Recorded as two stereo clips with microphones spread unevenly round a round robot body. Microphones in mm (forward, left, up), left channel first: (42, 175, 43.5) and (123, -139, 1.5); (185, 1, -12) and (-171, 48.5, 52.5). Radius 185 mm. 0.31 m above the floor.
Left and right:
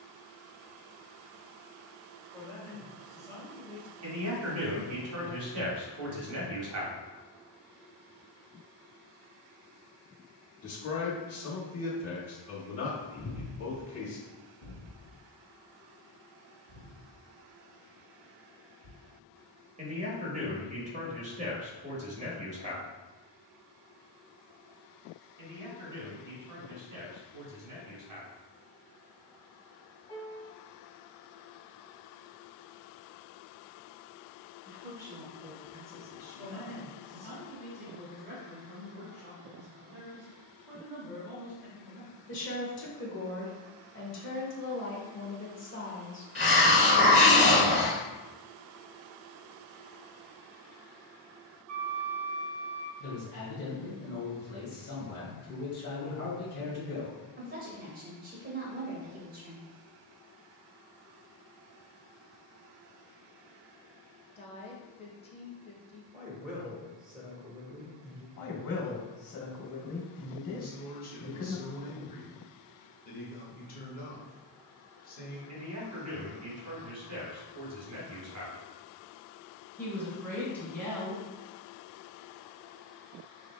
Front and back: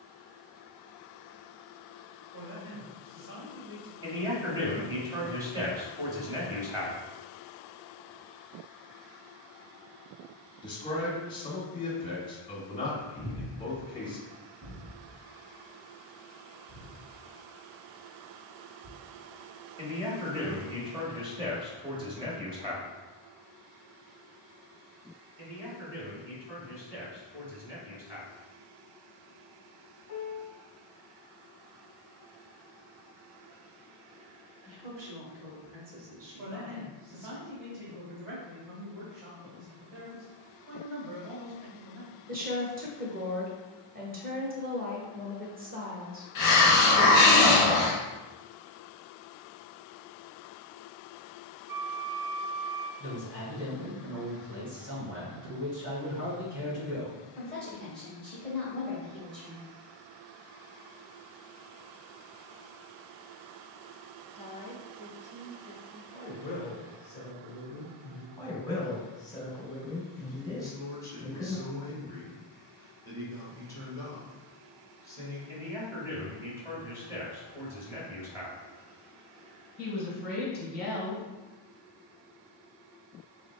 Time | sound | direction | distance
2.3 | a man speaking | 170° right | 1.6 m
4.0 | a man speaking | 100° right | 1.4 m
10.6 | a man speaking | 60° left | 1.5 m
13.2 | breathing | 105° left | 0.9 m
19.8 | a man speaking | 105° right | 1.1 m
25.4 | a man speaking | 100° right | 2.0 m
30.1 | a piano | 25° left | 0.9 m
34.6 | a woman speaking | 140° right | 1.2 m
36.4 | a man speaking | 130° right | 1.7 m
42.3 | a woman speaking | 110° left | 1.0 m
46.4 | a hiss | 35° left | 1.4 m
51.7 | a flute | 95° right | 0.6 m
53.0 | a man speaking | 135° left | 1.5 m
57.4 | a woman speaking | 75° right | 1.6 m
64.3 | a woman speaking | 35° left | 1.0 m
66.1 | a man speaking | 5° right | 1.1 m
68.4 | a man speaking | 65° left | 2.0 m
70.6 | a man speaking | 50° left | 1.4 m
75.5 | a man speaking | 95° right | 1.5 m
79.8 | a woman speaking | 10° left | 1.7 m